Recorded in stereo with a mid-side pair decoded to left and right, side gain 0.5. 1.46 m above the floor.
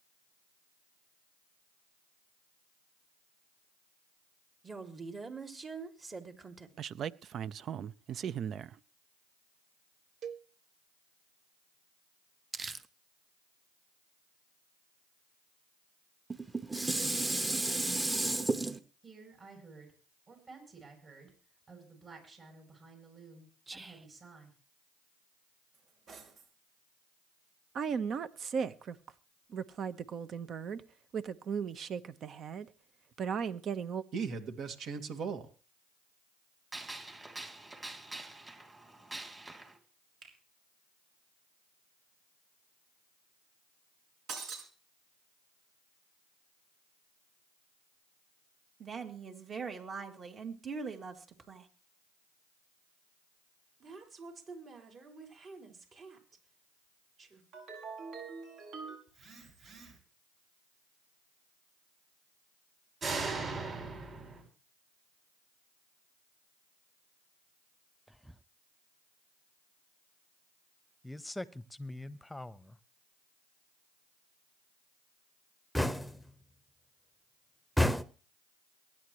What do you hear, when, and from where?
4.6 s a woman speaking: 30° right, 3 m
6.8 s a man speaking: 55° right, 0.5 m
10.2 s a cowbell: 60° right, 1.2 m
12.5 s crumpling: 30° right, 0.8 m
16.3 s dishes clattering: 20° right, 1.3 m
19.0 s a woman speaking: 35° right, 9.5 m
23.7 s whispering: 20° right, 0.6 m
25.7 s cutlery clinking: 55° right, 4 m
27.8 s a woman speaking: 55° right, 1.3 m
34.1 s a man speaking: 60° right, 2.5 m
36.7 s a gunshot: 20° right, 3 m
40.2 s a finger snap: 50° right, 6.5 m
44.3 s breaking glass: 70° right, 5.5 m
48.8 s a woman speaking: 40° right, 3 m
53.8 s a woman speaking: 45° right, 6 m
57.5 s a ringtone: 60° right, 6.5 m
59.1 s a phone buzzing: 50° right, 6 m
63.0 s a door slam: 40° right, 7 m
68.1 s whispering: straight ahead, 0.5 m
71.0 s a man speaking: 5° left, 1.1 m
75.8 s knocking: straight ahead, 1.0 m